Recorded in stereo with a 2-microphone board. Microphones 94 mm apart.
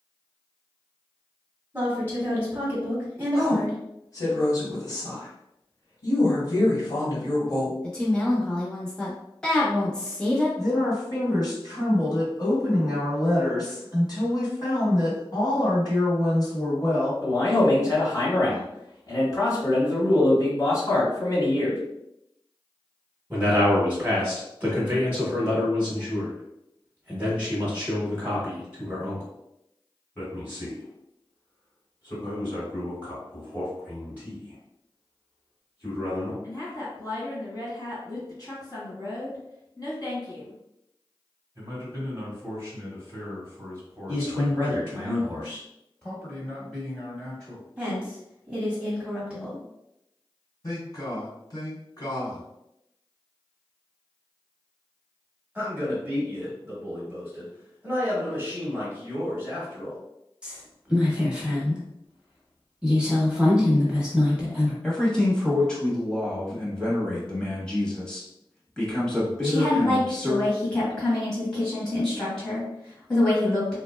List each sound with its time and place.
1.7 s a woman speaking: 25° right (ahead or behind), 1.1 m
3.3 s a woman speaking: 35° left (ahead or behind), 1.5 m
7.8 s a woman speaking: 10° left (ahead or behind), 0.9 m
10.6 s a woman speaking: 40° left (ahead or behind), 1.5 m
17.2 s a man speaking: 35° left (ahead or behind), 1.7 m
23.3 s a man speaking: 20° right (ahead or behind), 1.0 m
30.1 s a man speaking: 20° left (ahead or behind), 1.6 m
36.4 s a woman speaking: 40° left (ahead or behind), 1.7 m
41.5 s a man speaking: 30° right (ahead or behind), 1.3 m
44.1 s a man speaking: 25° right (ahead or behind), 1.5 m
46.0 s a man speaking: 5° left (ahead or behind), 1.1 m
47.8 s a woman speaking: 10° right (ahead or behind), 1.5 m
50.6 s a man speaking: 40° left (ahead or behind), 1.5 m
55.5 s a man speaking: 20° right (ahead or behind), 1.1 m
60.4 s a woman speaking: 10° right (ahead or behind), 1.0 m
64.8 s a man speaking: 10° left (ahead or behind), 1.0 m
69.4 s a woman speaking: 5° left (ahead or behind), 1.9 m